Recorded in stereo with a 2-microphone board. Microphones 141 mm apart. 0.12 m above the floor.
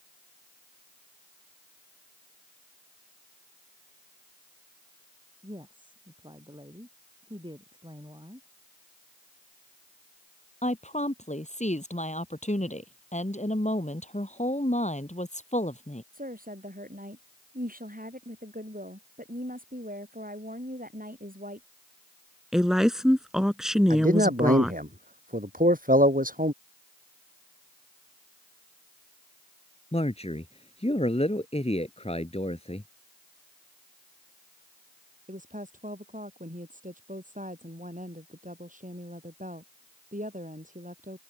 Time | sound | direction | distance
5.4 | a woman speaking | 35° right (ahead or behind) | ?
10.6 | a woman speaking | 55° left (ahead or behind) | ?
16.1 | a woman speaking | 80° right | ?
22.5 | a woman speaking | 5° right (ahead or behind) | ?
23.9 | a man speaking | 75° right (ahead or behind) | ?
29.9 | a man speaking | 45° left (ahead or behind) | ?
35.3 | a woman speaking | 65° right (ahead or behind) | ?